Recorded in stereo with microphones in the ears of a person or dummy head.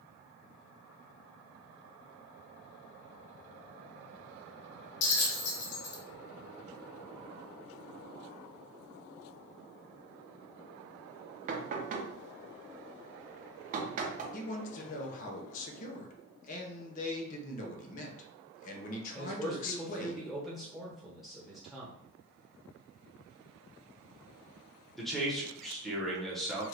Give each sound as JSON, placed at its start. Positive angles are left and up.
{"t": 5.0, "sound": "a bell", "side_deg": 70, "distance_m": 1.2}
{"t": 11.5, "sound": "knocking", "side_deg": -40, "distance_m": 0.7}
{"t": 14.3, "sound": "a man speaking", "side_deg": 45, "distance_m": 0.7}
{"t": 19.1, "sound": "a man speaking", "side_deg": -5, "distance_m": 1.1}
{"t": 25.0, "sound": "a man speaking", "side_deg": 5, "distance_m": 1.0}